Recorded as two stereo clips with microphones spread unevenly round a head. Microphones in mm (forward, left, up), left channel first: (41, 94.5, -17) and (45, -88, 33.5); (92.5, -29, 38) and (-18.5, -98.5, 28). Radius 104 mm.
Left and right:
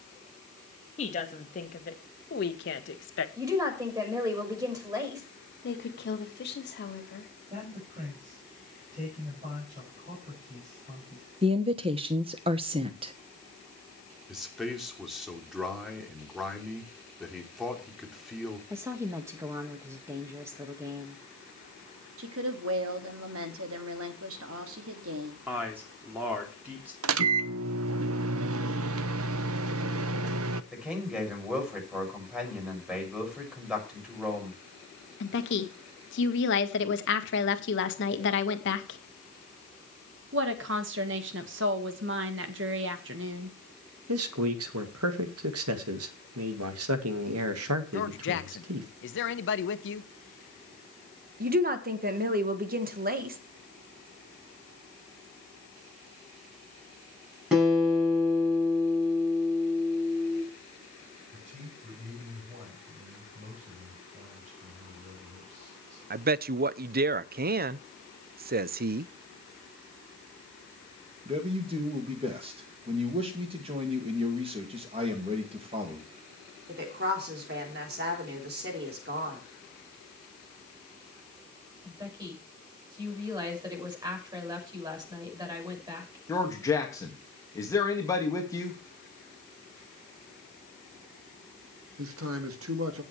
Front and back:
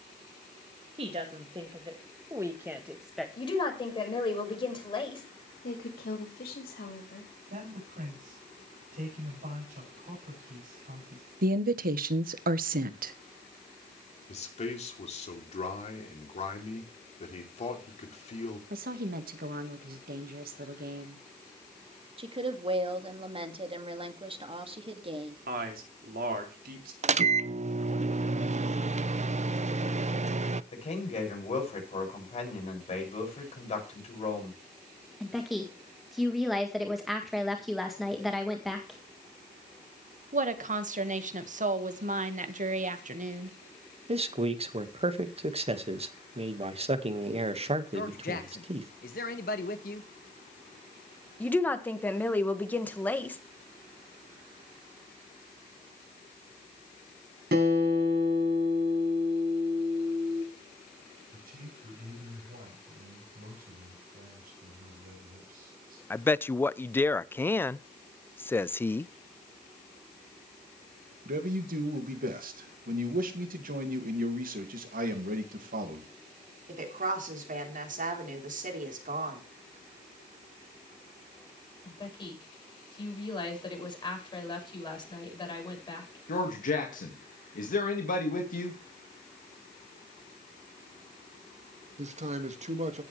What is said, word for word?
He doesn't think of it. We can't expect... You do not think that Millie will begin to lace? They could kill the fishes, however. And the prince, taking a bunch of copper keys from his... The invitations are sent. His face was so dry and grimy that he thought he could feel... I saw he meant to go on with his dangerous little game. She could have wailed and lamented and relinquished all she had gained. Eyes, large, deep... The king gave him Wilfred for a companion and bade Wilfred conduct him to Rome. And Becky, do you realize that it was after I left you last night that I went back? What a consternation of soul was mine that dreary afternoon. His squeaks were perfect successes, made by sucking the air sharply George between Jackson, his teeth. Is there anybody with you? You do not think that Millie will begin to lace? I bet you what you dare I can, says he. Whatever you do will be best. When you wish me to join you in your researches, I am ready to follow. If it crosses Van Ness Avenue, the city is gone. Becky, do you realize that it was after I left you last night that I went back? George Jackson, is there anybody with you? This time is too much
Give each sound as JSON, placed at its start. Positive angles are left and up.
{"t": 1.0, "sound": "a woman speaking", "azimuth_deg": 150, "distance_m": 2.0}
{"t": 3.4, "sound": "a woman speaking", "azimuth_deg": -20, "distance_m": 5.5}
{"t": 5.6, "sound": "a woman speaking", "azimuth_deg": 55, "distance_m": 2.5}
{"t": 7.5, "sound": "a man speaking", "azimuth_deg": -155, "distance_m": 6.5}
{"t": 11.4, "sound": "a woman speaking", "azimuth_deg": -155, "distance_m": 1.0}
{"t": 14.3, "sound": "a man speaking", "azimuth_deg": 0, "distance_m": 3.0}
{"t": 18.7, "sound": "a woman speaking", "azimuth_deg": -165, "distance_m": 1.6}
{"t": 22.2, "sound": "a woman speaking", "azimuth_deg": -100, "distance_m": 2.0}
{"t": 25.5, "sound": "a man speaking", "azimuth_deg": -170, "distance_m": 3.0}
{"t": 27.0, "sound": "a microwave", "azimuth_deg": -110, "distance_m": 0.6}
{"t": 30.7, "sound": "a man speaking", "azimuth_deg": -5, "distance_m": 6.5}
{"t": 35.2, "sound": "a woman speaking", "azimuth_deg": 120, "distance_m": 1.6}
{"t": 40.3, "sound": "a woman speaking", "azimuth_deg": -130, "distance_m": 1.7}
{"t": 44.1, "sound": "a man speaking", "azimuth_deg": -105, "distance_m": 1.7}
{"t": 47.9, "sound": "a man speaking", "azimuth_deg": 70, "distance_m": 1.2}
{"t": 51.4, "sound": "a woman speaking", "azimuth_deg": -45, "distance_m": 1.8}
{"t": 57.5, "sound": "a guitar", "azimuth_deg": -175, "distance_m": 5.5}
{"t": 61.3, "sound": "a man speaking", "azimuth_deg": -150, "distance_m": 9.5}
{"t": 66.1, "sound": "a man speaking", "azimuth_deg": -45, "distance_m": 0.6}
{"t": 71.2, "sound": "a man speaking", "azimuth_deg": -155, "distance_m": 2.0}
{"t": 76.7, "sound": "a woman speaking", "azimuth_deg": -135, "distance_m": 4.0}
{"t": 81.8, "sound": "a woman speaking", "azimuth_deg": -20, "distance_m": 6.5}
{"t": 86.3, "sound": "a man speaking", "azimuth_deg": 20, "distance_m": 2.0}
{"t": 92.0, "sound": "a man speaking", "azimuth_deg": -115, "distance_m": 2.0}